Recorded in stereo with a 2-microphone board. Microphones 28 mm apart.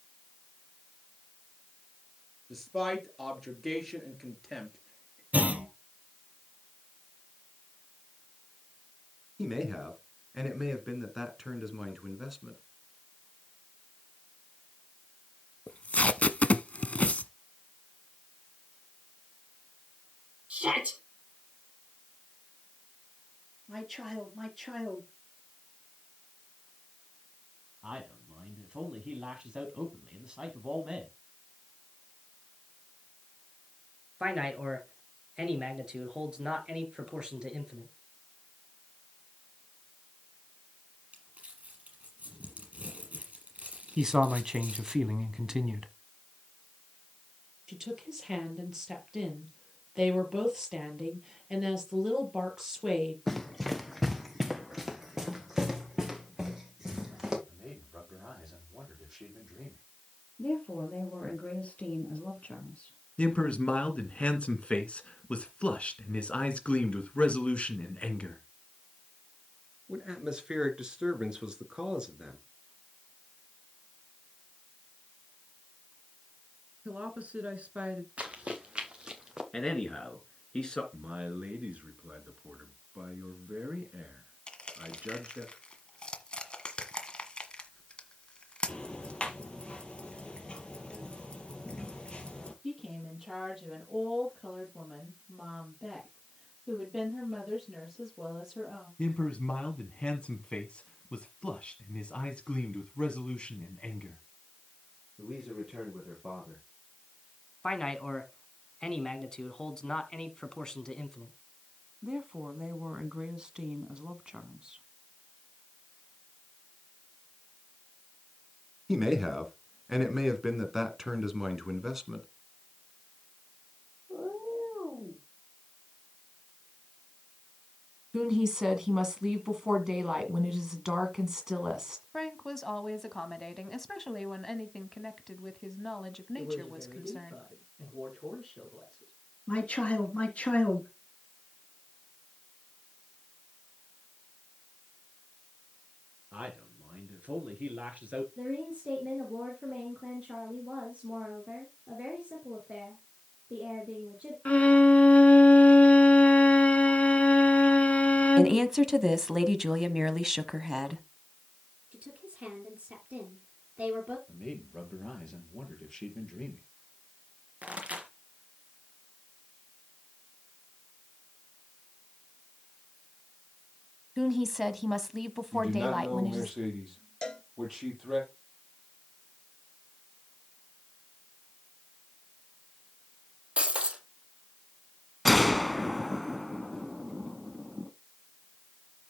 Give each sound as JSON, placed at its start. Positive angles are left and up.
{"t": 2.5, "sound": "a man speaking", "side_deg": 0, "distance_m": 3.0}
{"t": 5.3, "sound": "a clunk", "side_deg": -75, "distance_m": 1.4}
{"t": 9.4, "sound": "a man speaking", "side_deg": -10, "distance_m": 2.5}
{"t": 15.7, "sound": "tape being pulled", "side_deg": 60, "distance_m": 0.6}
{"t": 20.5, "sound": "a shout", "side_deg": -45, "distance_m": 5.5}
{"t": 23.7, "sound": "a man speaking", "side_deg": 0, "distance_m": 3.5}
{"t": 27.8, "sound": "a man speaking", "side_deg": -30, "distance_m": 1.5}
{"t": 34.2, "sound": "a man speaking", "side_deg": -30, "distance_m": 3.0}
{"t": 41.1, "sound": "crumpling", "side_deg": -55, "distance_m": 4.5}
{"t": 44.0, "sound": "a man speaking", "side_deg": -25, "distance_m": 1.1}
{"t": 47.7, "sound": "a woman speaking", "side_deg": -20, "distance_m": 4.0}
{"t": 53.3, "sound": "running footsteps", "side_deg": 10, "distance_m": 1.5}
{"t": 57.5, "sound": "a man speaking", "side_deg": -20, "distance_m": 8.5}
{"t": 60.4, "sound": "a woman speaking", "side_deg": 50, "distance_m": 3.5}
{"t": 63.2, "sound": "a man speaking", "side_deg": 45, "distance_m": 2.0}
{"t": 69.9, "sound": "a man speaking", "side_deg": -30, "distance_m": 2.5}
{"t": 76.8, "sound": "a woman speaking", "side_deg": -55, "distance_m": 2.5}
{"t": 78.2, "sound": "running footsteps", "side_deg": -45, "distance_m": 3.0}
{"t": 79.5, "sound": "a man speaking", "side_deg": 30, "distance_m": 3.0}
{"t": 80.9, "sound": "a man speaking", "side_deg": -60, "distance_m": 3.0}
{"t": 84.5, "sound": "crushing", "side_deg": 35, "distance_m": 1.5}
{"t": 88.7, "sound": "ticking", "side_deg": 35, "distance_m": 2.5}
{"t": 92.6, "sound": "a woman speaking", "side_deg": -20, "distance_m": 5.5}
{"t": 99.0, "sound": "a man speaking", "side_deg": 35, "distance_m": 1.4}
{"t": 105.2, "sound": "a man speaking", "side_deg": -25, "distance_m": 5.0}
{"t": 107.6, "sound": "a man speaking", "side_deg": 25, "distance_m": 1.5}
{"t": 112.0, "sound": "a woman speaking", "side_deg": -30, "distance_m": 1.3}
{"t": 118.9, "sound": "a man speaking", "side_deg": -15, "distance_m": 1.9}
{"t": 124.1, "sound": "a cat meowing", "side_deg": -30, "distance_m": 8.0}
{"t": 128.1, "sound": "a woman speaking", "side_deg": -25, "distance_m": 1.8}
{"t": 132.1, "sound": "a woman speaking", "side_deg": 15, "distance_m": 1.0}
{"t": 136.4, "sound": "a man speaking", "side_deg": -5, "distance_m": 3.0}
{"t": 139.5, "sound": "a man speaking", "side_deg": 40, "distance_m": 1.8}
{"t": 146.3, "sound": "a man speaking", "side_deg": -55, "distance_m": 3.0}
{"t": 148.4, "sound": "a woman speaking", "side_deg": -40, "distance_m": 3.0}
{"t": 154.4, "sound": "a violin", "side_deg": 55, "distance_m": 1.0}
{"t": 158.4, "sound": "a woman speaking", "side_deg": -20, "distance_m": 1.1}
{"t": 161.9, "sound": "a woman speaking", "side_deg": -60, "distance_m": 3.0}
{"t": 164.3, "sound": "a man speaking", "side_deg": 20, "distance_m": 4.0}
{"t": 167.6, "sound": "a pop", "side_deg": -60, "distance_m": 2.5}
{"t": 174.2, "sound": "a woman speaking", "side_deg": -15, "distance_m": 1.0}
{"t": 175.5, "sound": "a man speaking", "side_deg": -15, "distance_m": 5.5}
{"t": 177.2, "sound": "a cowbell", "side_deg": 35, "distance_m": 0.8}
{"t": 183.6, "sound": "breaking glass", "side_deg": -45, "distance_m": 1.6}
{"t": 185.2, "sound": "a gunshot", "side_deg": 5, "distance_m": 0.7}